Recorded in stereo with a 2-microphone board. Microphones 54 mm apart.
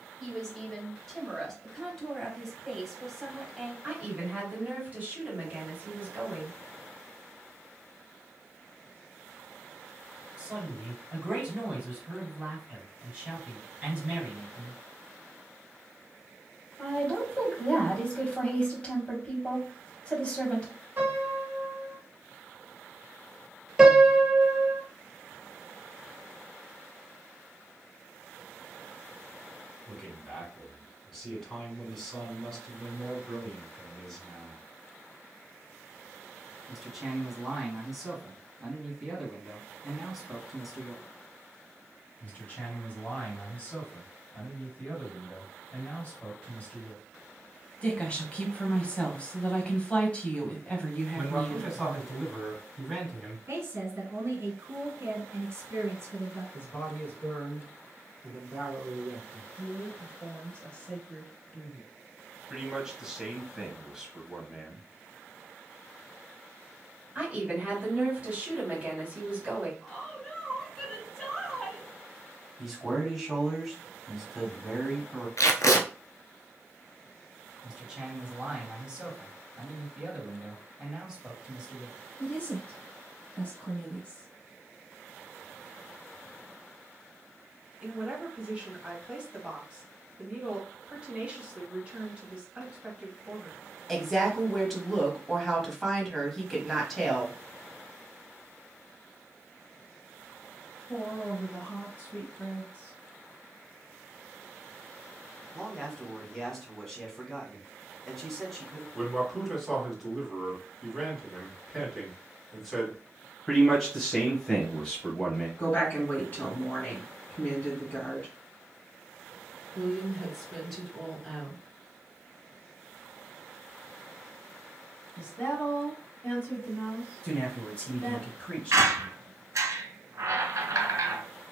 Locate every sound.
0.2 s a woman speaking: 10° left (ahead or behind), 2.0 m
1.6 s a woman speaking: centre (ahead or behind), 1.1 m
3.8 s a woman speaking: 35° right (ahead or behind), 1.8 m
10.4 s a man speaking: 15° right (ahead or behind), 1.7 m
16.8 s a woman speaking: 20° left (ahead or behind), 1.2 m
21.0 s a piano: 40° right (ahead or behind), 1.6 m
23.8 s a piano: 15° right (ahead or behind), 0.7 m
29.9 s a man speaking: 15° left (ahead or behind), 2.0 m
36.7 s a man speaking: centre (ahead or behind), 1.8 m
42.2 s a man speaking: 30° left (ahead or behind), 1.9 m
47.8 s a woman speaking: 25° left (ahead or behind), 1.1 m
51.1 s a man speaking: 10° left (ahead or behind), 2.5 m
53.5 s a woman speaking: 55° right (ahead or behind), 1.9 m
56.5 s a man speaking: 45° left (ahead or behind), 1.8 m
59.5 s a woman speaking: 20° left (ahead or behind), 1.3 m
62.5 s a man speaking: 10° right (ahead or behind), 1.1 m
67.2 s a woman speaking: 25° right (ahead or behind), 1.7 m
69.8 s a woman speaking: 10° left (ahead or behind), 1.1 m
72.6 s a man speaking: 5° right (ahead or behind), 1.4 m
75.4 s tape being pulled: 85° left, 0.6 m
77.6 s a man speaking: 15° right (ahead or behind), 1.4 m
82.2 s a woman speaking: 30° left (ahead or behind), 1.0 m
87.8 s a woman speaking: 20° right (ahead or behind), 1.2 m
93.9 s a woman speaking: 5° left (ahead or behind), 1.1 m
100.9 s a woman speaking: 25° left (ahead or behind), 1.4 m
105.5 s a man speaking: 5° left (ahead or behind), 1.5 m
108.9 s a man speaking: 5° left (ahead or behind), 1.9 m
113.5 s a man speaking: 5° left (ahead or behind), 1.0 m
115.6 s a woman speaking: 30° left (ahead or behind), 1.4 m
119.8 s a woman speaking: 10° left (ahead or behind), 2.0 m
125.2 s a woman speaking: 45° left (ahead or behind), 2 m
127.2 s a man speaking: 25° left (ahead or behind), 1.3 m
128.7 s a squeak: 75° right (ahead or behind), 0.5 m